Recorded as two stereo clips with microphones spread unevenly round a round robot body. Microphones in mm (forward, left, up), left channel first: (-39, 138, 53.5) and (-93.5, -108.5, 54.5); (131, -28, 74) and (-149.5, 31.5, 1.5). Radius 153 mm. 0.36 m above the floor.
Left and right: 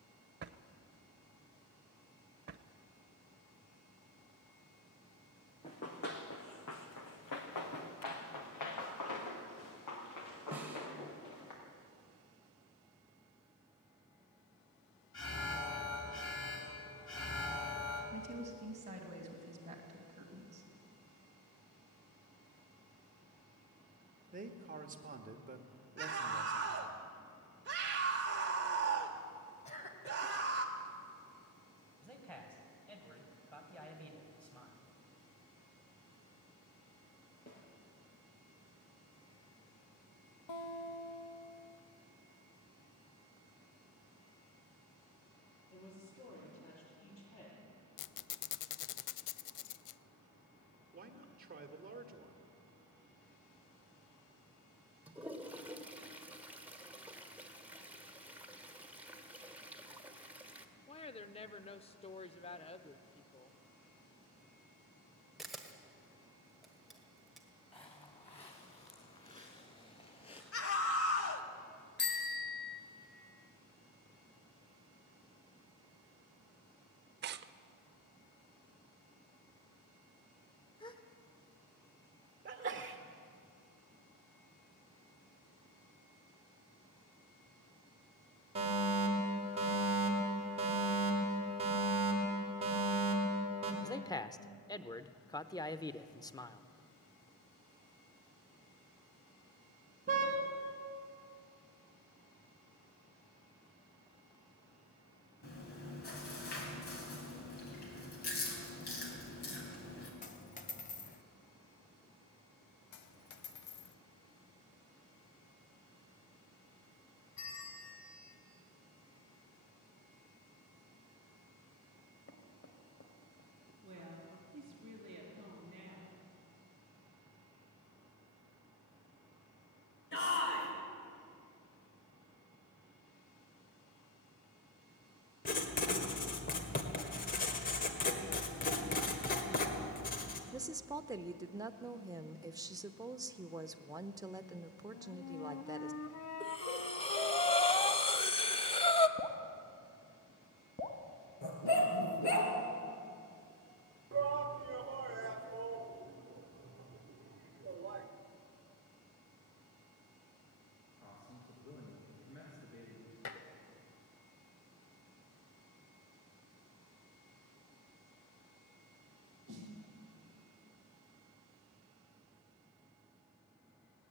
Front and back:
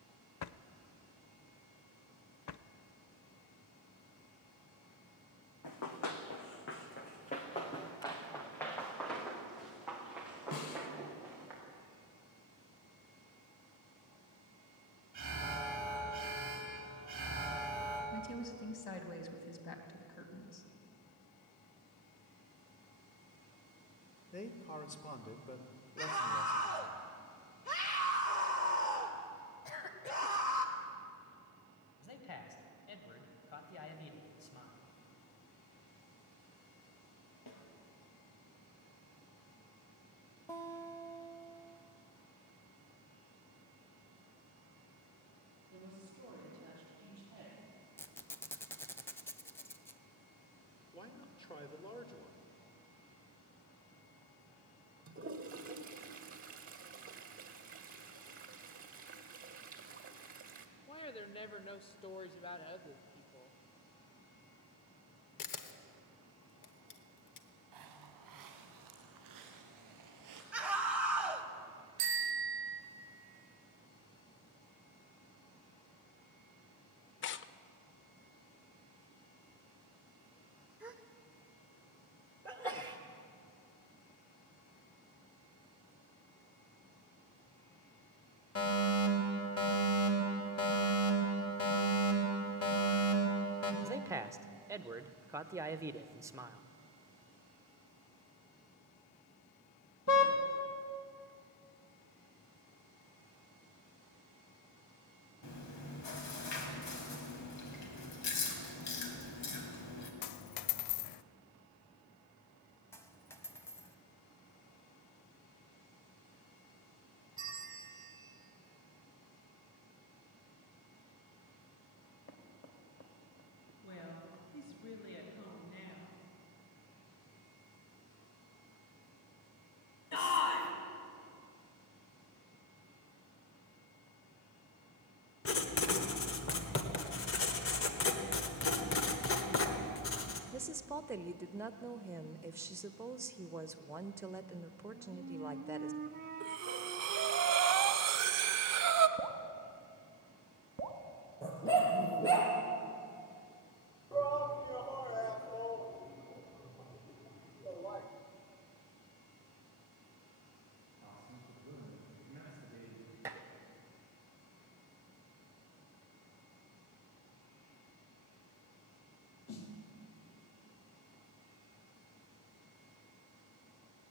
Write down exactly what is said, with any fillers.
He was sitting sideways with his back to the curtains. They corresponded, but less and less. As they passed, Edward caught the eye of Edith and smiled. There was a story attached to each head. Why not try the large one? Why are there never no stories about other people? Passed, Edward caught the eye of Edith and smiled. Missus Potterly did not know him if she supposed he was one to let an opportunity like that as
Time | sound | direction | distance
0.4 | a drawer | 50° right | 0.5 m
5.6 | running footsteps | 5° left | 2 m
10.5 | a snare drum | 20° right | 1.6 m
15.1 | an alarm | 115° left | 6 m
18.1 | a woman speaking | 35° right | 2.5 m
24.3 | a man speaking | 80° right | 1.4 m
26.0 | a scream | 80° right | 1.3 m
29.6 | a cough | 15° left | 2 m
32.0 | a man speaking | 5° right | 3 m
37.5 | a snare drum | 15° left | 3.5 m
40.5 | a guitar | 65° left | 2 m
45.7 | a woman speaking | 110° left | 10 m
48.0 | a squeak | 70° left | 0.5 m
50.9 | a man speaking | 95° right | 1.7 m
55.1 | a toilet flushing | 175° left | 1.8 m
60.9 | a woman speaking | 70° left | 0.8 m
65.4 | a camera shutter | 10° right | 1.4 m
67.7 | footsteps | 150° left | 3 m
70.5 | a scream | 90° left | 2 m
72.0 | a bicycle bell | 125° left | 4.5 m
77.2 | tearing paper | 65° right | 0.5 m
80.8 | a gasp | 120° left | 1.3 m
82.5 | a sneeze | 115° right | 1.6 m
88.5 | a fire alarm | 45° right | 3 m
93.8 | a man speaking | 135° left | 0.8 m
100.1 | a car horn | 40° right | 2.5 m
105.4 | chewing | 25° left | 3 m
110.2 | a dropped coin | 15° left | 0.6 m
112.9 | a dropped coin | 75° left | 1.1 m
117.4 | a bell | 90° left | 4 m
122.0 | knocking | 40° left | 2 m
123.8 | a woman speaking | 30° right | 5.5 m
130.1 | a shout | 25° left | 4 m
135.4 | writing | 35° left | 1.7 m
140.5 | a woman speaking | 160° right | 0.9 m
144.9 | a flute | 105° left | 0.6 m
146.4 | breathing | 145° left | 1.0 m
149.2 | dripping | 140° left | 1.5 m
151.4 | a dog barking | 65° left | 3.5 m
154.1 | a shout | 95° right | 1.4 m
161.0 | a man speaking | 110° left | 5 m
163.2 | dishes clattering | 95° left | 1.4 m
169.5 | a snare drum | 50° right | 3 m